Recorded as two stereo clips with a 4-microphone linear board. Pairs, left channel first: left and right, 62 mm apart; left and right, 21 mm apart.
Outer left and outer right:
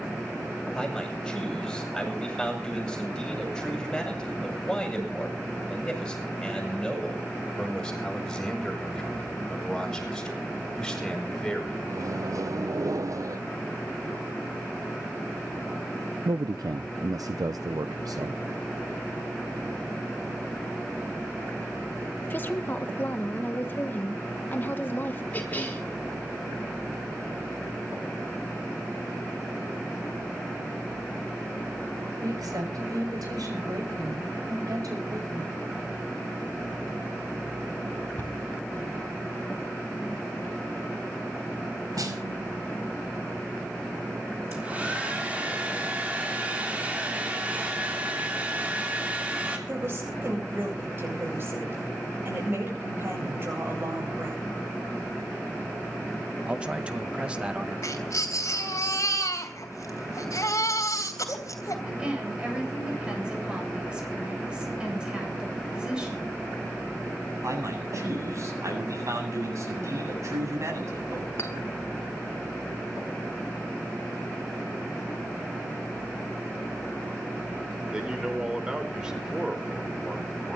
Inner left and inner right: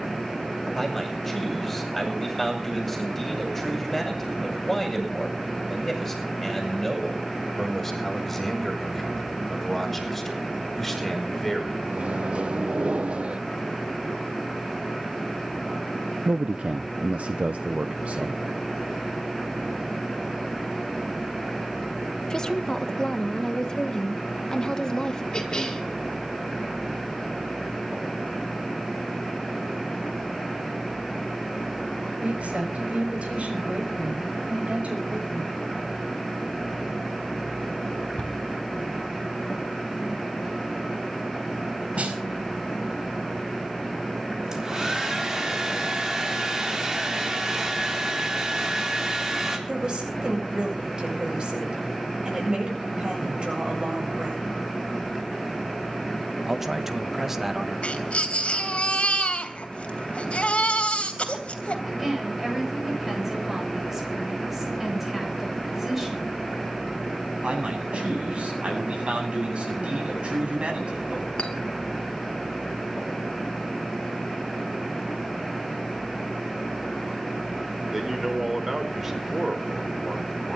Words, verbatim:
If I might choose, I would be found doing some deed of true humanity, of wide import, magnificent, and noble. Rose Alexander and Company of Rochester, who stand very weak. Nobody can, unless he does the work himself. Tristram fought with Lionel and overthrew him, and held his life. We accept the invitation gratefully and enter quickly. There was something brilliant in her lucidity, and it made her companion draw a long breath. I'll try to impress that on her. Again, everything depends upon the experience and tact of the physician. If I might choose, I would be found doing some deed of true humanity. Of Then you know all about using chloroform, Mark.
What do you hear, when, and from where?
0.8 s a man speaking: 10° left (ahead or behind), 8 m
7.6 s a man speaking: 10° left (ahead or behind), 8 m
11.9 s a microwave: 60° right (ahead or behind), 0.5 m
16.2 s a man speaking: 85° right, 0.6 m
22.3 s a woman speaking: 35° left (ahead or behind), 1.6 m
25.3 s a cough: 25° left (ahead or behind), 4.5 m
32.2 s a woman speaking: 85° right, 6 m
38.2 s a cupboard door: 35° left (ahead or behind), 2.5 m
42.0 s a snare drum: 75° right (ahead or behind), 4 m
44.5 s a hair dryer: 25° right (ahead or behind), 3.5 m
49.7 s a woman speaking: 40° right (ahead or behind), 8.5 m
56.5 s a man speaking: 20° right (ahead or behind), 1.5 m
57.8 s a baby crying: 60° left (ahead or behind), 3 m
61.9 s a woman speaking: 15° right (ahead or behind), 8 m
67.4 s a man speaking: 55° right (ahead or behind), 8.5 m
71.4 s a clink: 50° left (ahead or behind), 2 m
77.9 s a man speaking: 10° right (ahead or behind), 4 m